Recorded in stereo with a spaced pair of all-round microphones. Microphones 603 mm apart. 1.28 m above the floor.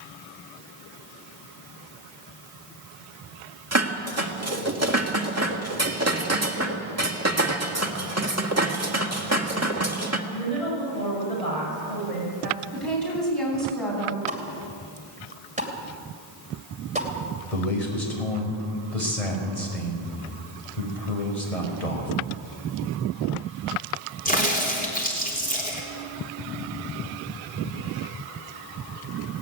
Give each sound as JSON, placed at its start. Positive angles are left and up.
{"t": 3.7, "sound": "dishes clattering", "side_deg": -25, "distance_m": 1.7}
{"t": 10.3, "sound": "a woman speaking", "side_deg": 75, "distance_m": 8.5}
{"t": 12.7, "sound": "a woman speaking", "side_deg": 0, "distance_m": 9.0}
{"t": 14.3, "sound": "a pop", "side_deg": -10, "distance_m": 2.5}
{"t": 17.5, "sound": "a man speaking", "side_deg": 75, "distance_m": 5.0}
{"t": 24.2, "sound": "a crack", "side_deg": 15, "distance_m": 4.0}